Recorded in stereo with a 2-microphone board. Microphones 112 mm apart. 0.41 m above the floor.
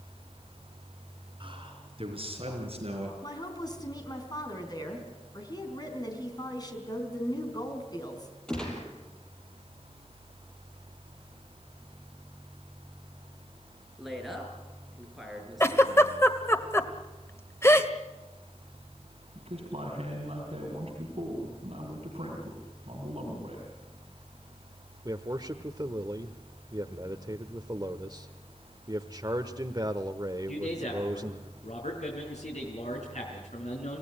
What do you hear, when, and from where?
1.4 s a man speaking: 45° right (ahead or behind), 4 m; by 3.1 s 55° right (ahead or behind), 6 m
3.2 s a woman speaking: 35° left (ahead or behind), 4 m
8.5 s a gunshot: 5° left (ahead or behind), 5 m
14.0 s a woman speaking: centre (ahead or behind), 5.5 m
15.6 s a giggle: 20° left (ahead or behind), 1.4 m
19.4 s a man speaking: 60° right (ahead or behind), 4 m
25.1 s a man speaking: 35° right (ahead or behind), 1.0 m
30.5 s a man speaking: 80° left, 4.5 m